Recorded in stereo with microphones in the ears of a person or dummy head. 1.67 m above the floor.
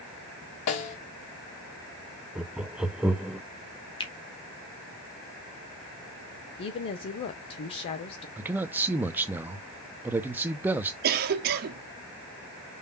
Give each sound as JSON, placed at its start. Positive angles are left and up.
{"t": 0.7, "sound": "a snare drum", "side_deg": 25, "distance_m": 0.7}
{"t": 2.4, "sound": "laughter", "side_deg": -5, "distance_m": 0.8}
{"t": 4.0, "sound": "a finger snap", "side_deg": 25, "distance_m": 1.2}
{"t": 6.6, "sound": "a woman speaking", "side_deg": 20, "distance_m": 0.7}
{"t": 8.4, "sound": "a man speaking", "side_deg": -10, "distance_m": 0.8}
{"t": 11.0, "sound": "a cough", "side_deg": -50, "distance_m": 1.6}